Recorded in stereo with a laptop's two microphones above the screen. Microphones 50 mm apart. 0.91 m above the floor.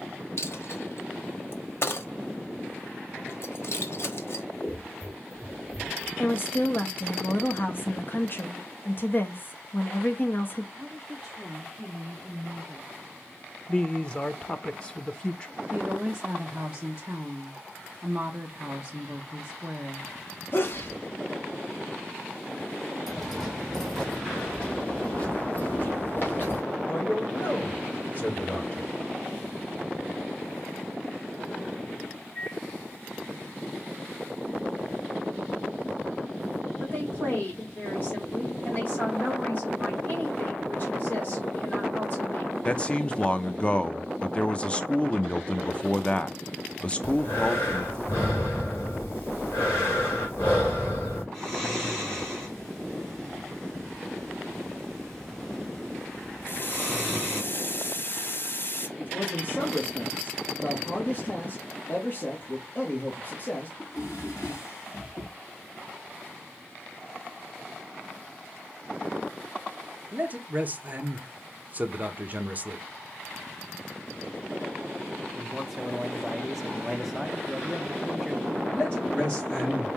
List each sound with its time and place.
0.4 s a dropped coin: 60° left (ahead or behind), 1.0 m
4.6 s scissors: centre (ahead or behind), 2 m
6.2 s a woman speaking: 45° left (ahead or behind), 0.9 m
10.7 s a woman speaking: 20° right (ahead or behind), 1.0 m
13.7 s a woman speaking: 20° left (ahead or behind), 0.6 m
15.7 s a woman speaking: 20° right (ahead or behind), 0.9 m
20.5 s a sneeze: 45° left (ahead or behind), 0.6 m
23.1 s footsteps: 5° right (ahead or behind), 2 m; by 26.6 s 50° left (ahead or behind), 2.0 m
26.9 s a man speaking: 35° left (ahead or behind), 2.5 m
32.4 s a microwave: 20° left (ahead or behind), 3.5 m
36.8 s a woman speaking: 40° left (ahead or behind), 3 m
42.6 s a man speaking: 20° left (ahead or behind), 0.5 m
47.0 s breathing: 45° left (ahead or behind), 3 m
51.3 s snoring: 5° left (ahead or behind), 1.8 m
56.4 s a running tap: 45° left (ahead or behind), 0.6 m
59.0 s a man speaking: 40° left (ahead or behind), 1.2 m
63.8 s a drawer: 60° left (ahead or behind), 2 m
70.1 s a man speaking: 35° right (ahead or behind), 0.7 m
75.3 s a man speaking: 5° right (ahead or behind), 0.7 m
78.7 s a man speaking: 20° left (ahead or behind), 2.5 m